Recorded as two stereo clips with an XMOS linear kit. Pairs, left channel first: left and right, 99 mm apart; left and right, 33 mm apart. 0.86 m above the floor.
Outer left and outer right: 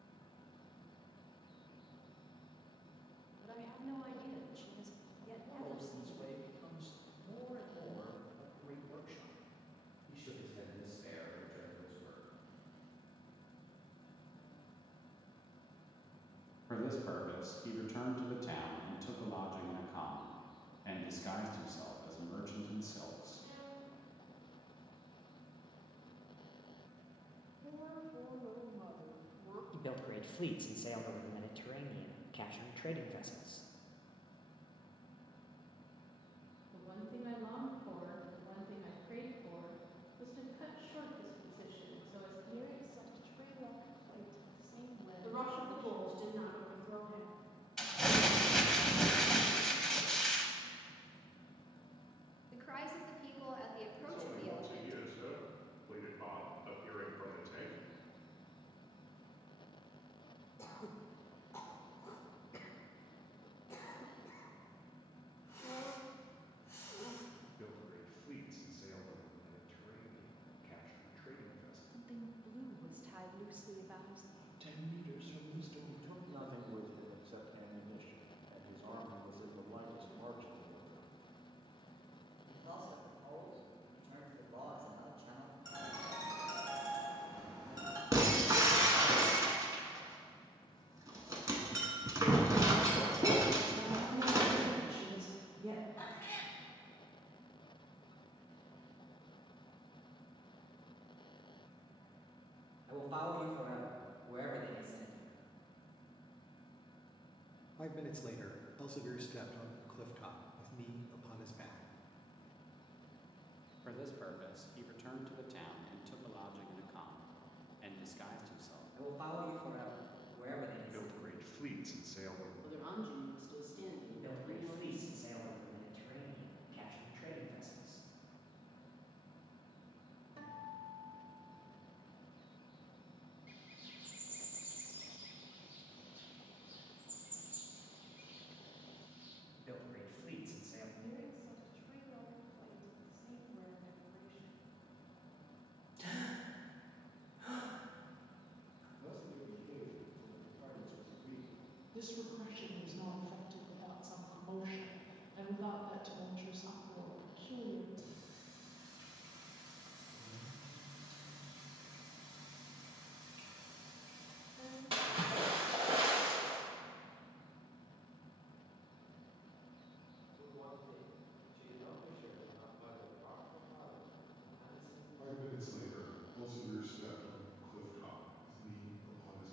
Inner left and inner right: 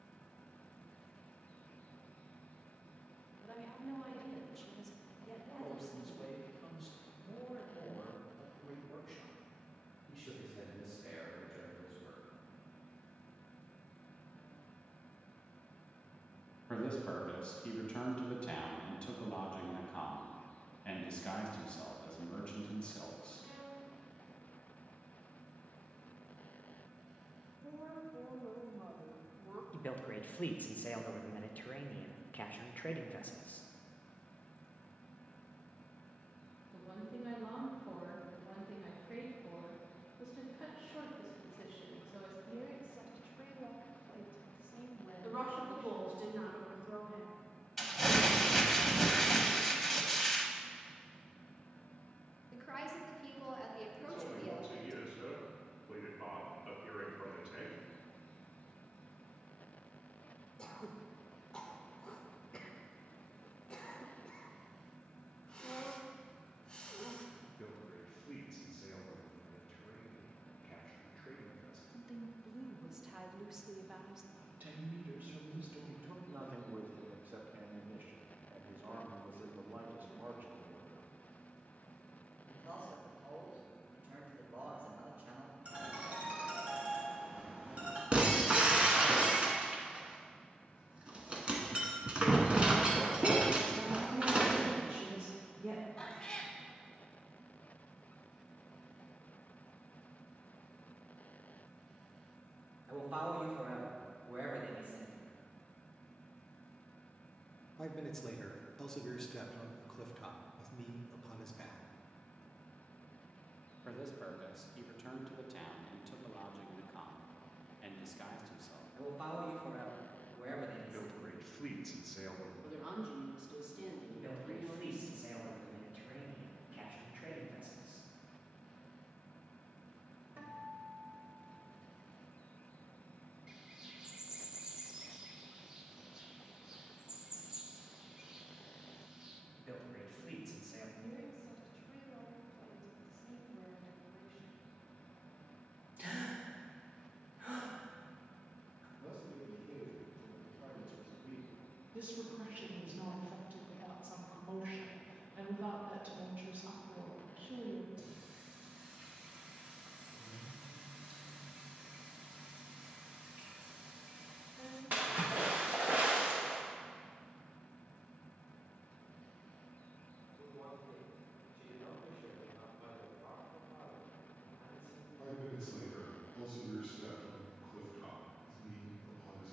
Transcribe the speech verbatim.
But I have no idea that she has yet ever Charles, in this seen way, you. becomes more and more a great workshop. He shook his head in despair and returned to his work. For this purpose, he returned to the town and took a lodging in a khan, and disguised himself as a merchant in silks. Poor, poor little mother. He built great fleets and sailed over the Mediterranean, capturing trading vessels. The one thing I longed for, the one thing I prayed for, was to cut short this position so as to near accept a tree like plate of the same rare. The rush of the bulls did not overthrow him. The cries of the people at the approach it's of the elephant. Only once a year, sir, pleaded Bob, appearing from the tent. Built great fleets and sailed over the Mediterranean, capturing trading vessels. Something blue was tied loosely about his neck. Ten meters from his door. He took nothing with him except ammunition, and his army was in the lightest marching order. Because of the cold, he turned to the bogs and mud channel. But I have no idea that she has yet. Let them in! I will follow you forever, wherever they may send you. Five minutes later, Elsevier stepped onto the cliff top, with me upon his back. For this purpose, he returned to the town and took a lodging in a khan, and disguised himself. I will follow you forever, wherever they may send you. Built great fleets and sailed over. Brother Anjani was still standing. He built great fleets and sailed over the Mediterranean, capturing trading vessels. Built great fleets and sailed. Nearing such a tree-like plate of the same rare decoration. Elsevier behaved before the targets was agreed. This repression was not effected without some commotion, and without that tumultuous uproar peculiar. And with one thing, she did not wish her to have either part or parley with any single. Five minutes later, Elsevier stepped onto the cliff top, with me upon his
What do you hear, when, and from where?
3.4 s a woman speaking: 5° left (ahead or behind), 0.9 m
5.3 s a man speaking: centre (ahead or behind), 1.3 m
10.1 s a man speaking: centre (ahead or behind), 2.0 m
16.7 s a man speaking: 35° left (ahead or behind), 1.0 m
23.4 s a violin: 60° right (ahead or behind), 1.9 m
27.6 s a woman speaking: 45° right (ahead or behind), 0.8 m
29.7 s a man speaking: 55° left (ahead or behind), 0.5 m
36.7 s a woman speaking: 25° right (ahead or behind), 1.0 m
42.5 s a woman speaking: 50° right (ahead or behind), 0.9 m
45.2 s a woman speaking: 65° right (ahead or behind), 1.5 m
47.8 s crumpling: 5° left (ahead or behind), 0.7 m
52.5 s a woman speaking: 10° left (ahead or behind), 1.0 m
54.0 s a man speaking: 30° right (ahead or behind), 2.0 m
60.6 s throat clearing: 25° left (ahead or behind), 0.6 m
67.5 s a man speaking: 5° left (ahead or behind), 0.7 m
71.9 s a woman speaking: 15° right (ahead or behind), 0.6 m
74.3 s a woman speaking: 70° right (ahead or behind), 1.4 m
75.9 s a man speaking: 70° right (ahead or behind), 0.9 m
82.5 s a man speaking: 70° right (ahead or behind), 1.8 m
85.7 s a ringtone: 45° right (ahead or behind), 1.9 m
88.1 s breaking glass: 35° right (ahead or behind), 0.9 m
93.7 s a woman speaking: 65° right (ahead or behind), 1.1 m
96.0 s a cat meowing: 25° left (ahead or behind), 0.7 m
102.9 s a man speaking: 70° right (ahead or behind), 1.9 m
107.8 s a man speaking: 10° left (ahead or behind), 0.7 m
113.8 s a man speaking: centre (ahead or behind), 0.6 m
119.0 s a man speaking: 25° right (ahead or behind), 1.1 m
120.8 s a man speaking: centre (ahead or behind), 0.7 m
122.6 s a woman speaking: 25° right (ahead or behind), 1.6 m
124.1 s a man speaking: 50° right (ahead or behind), 2.5 m
130.4 s a guitar: 65° right (ahead or behind), 0.9 m
133.5 s a bird: 20° right (ahead or behind), 0.6 m
139.5 s a man speaking: 10° right (ahead or behind), 2 m
141.0 s a woman speaking: 10° right (ahead or behind), 2.5 m
146.0 s a gasp: 80° right, 2.5 m
149.0 s a man speaking: 65° right (ahead or behind), 1.7 m
151.9 s a woman speaking: 55° right (ahead or behind), 1.3 m
158.0 s singing: 40° right (ahead or behind), 1.3 m
164.9 s a splash: 65° right (ahead or behind), 1.3 m
170.4 s a man speaking: 80° right, 2.5 m
175.2 s a man speaking: 25° right (ahead or behind), 1.9 m